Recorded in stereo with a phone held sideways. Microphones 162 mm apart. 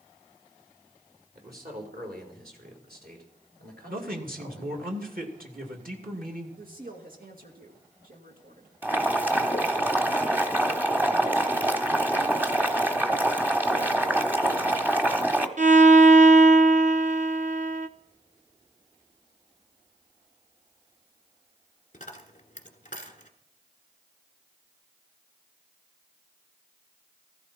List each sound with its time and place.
1.4 s a man speaking: 70° right (ahead or behind), 3.5 m; by 4.9 s 85° right, 5.5 m
3.9 s a man speaking: 65° right (ahead or behind), 2.5 m
6.6 s a woman speaking: 65° right (ahead or behind), 2 m
8.8 s boiling: 10° right (ahead or behind), 1.2 m
15.6 s a violin: 50° right (ahead or behind), 0.8 m
21.9 s a dropped coin: 50° left (ahead or behind), 1.7 m